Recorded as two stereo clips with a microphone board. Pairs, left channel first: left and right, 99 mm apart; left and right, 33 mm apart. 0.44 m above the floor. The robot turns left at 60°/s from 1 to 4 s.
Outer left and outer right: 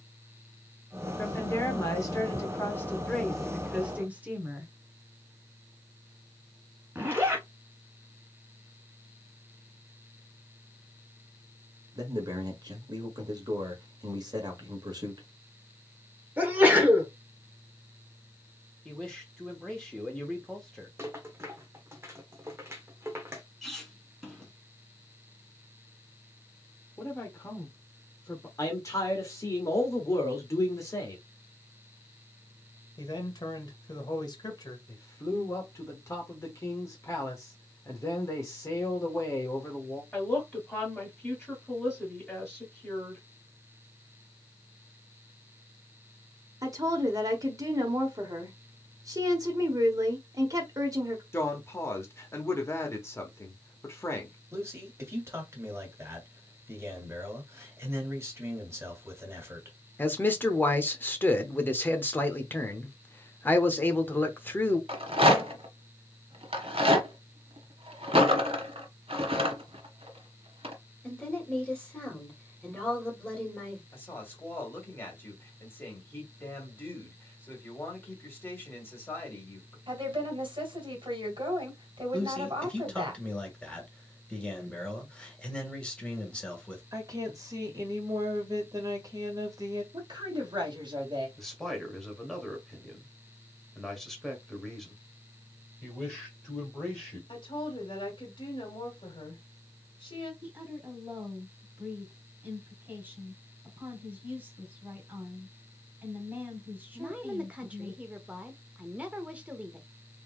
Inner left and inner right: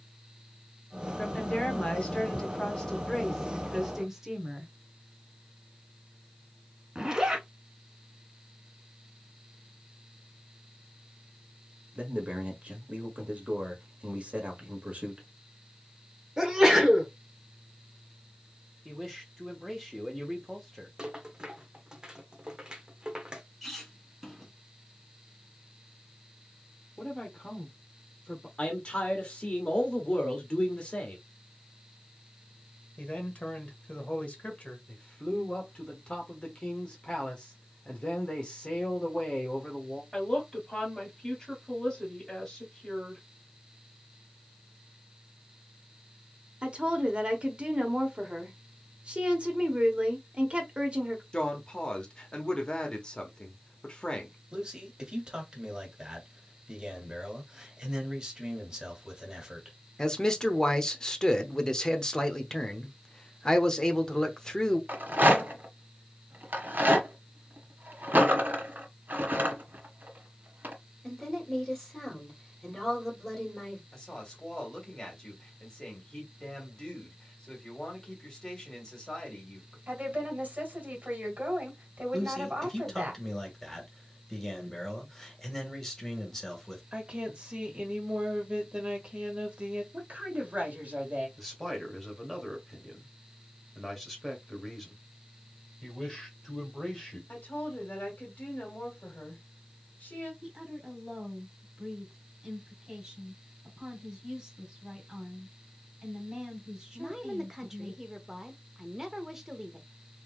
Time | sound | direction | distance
1.2 | a woman speaking | 140° left | 1.1 m
7.0 | a zipper | 25° right (ahead or behind) | 0.9 m
11.9 | a man speaking | 40° right (ahead or behind) | 1.4 m
16.4 | a sneeze | 20° right (ahead or behind) | 1.3 m
18.9 | a man speaking | 5° left (ahead or behind) | 1.1 m
21.0 | a rattle | 25° right (ahead or behind) | 1.0 m
23.6 | a squeak | 5° left (ahead or behind) | 1.4 m
27.0 | a woman speaking | 20° left (ahead or behind) | 1.0 m
28.6 | a man speaking | 30° left (ahead or behind) | 1.2 m
33.0 | a man speaking | 45° left (ahead or behind) | 1.3 m
34.9 | a man speaking | 30° left (ahead or behind) | 1.5 m
40.1 | a woman speaking | 10° left (ahead or behind) | 2 m
46.6 | a woman speaking | 35° right (ahead or behind) | 1.3 m
51.3 | a woman speaking | 25° left (ahead or behind) | 1.0 m
54.5 | a man speaking | 25° right (ahead or behind) | 1.7 m
60.0 | a man speaking | 20° left (ahead or behind) | 0.8 m
64.9 | a rattle | 75° right (ahead or behind) | 1.1 m
71.0 | a woman speaking | 15° left (ahead or behind) | 2.5 m
73.9 | a woman speaking | 20° left (ahead or behind) | 2 m
79.9 | a woman speaking | 55° right (ahead or behind) | 2 m
82.1 | a man speaking | 10° left (ahead or behind) | 1.6 m
86.9 | a woman speaking | 35° right (ahead or behind) | 1.5 m
89.9 | a woman speaking | 50° right (ahead or behind) | 1.6 m
91.4 | a man speaking | centre (ahead or behind) | 1.6 m
95.8 | a man speaking | 15° left (ahead or behind) | 2.5 m
97.3 | a woman speaking | 50° left (ahead or behind) | 2.5 m
100.4 | a woman speaking | 15° right (ahead or behind) | 1.8 m
107.0 | a woman speaking | 15° right (ahead or behind) | 1.0 m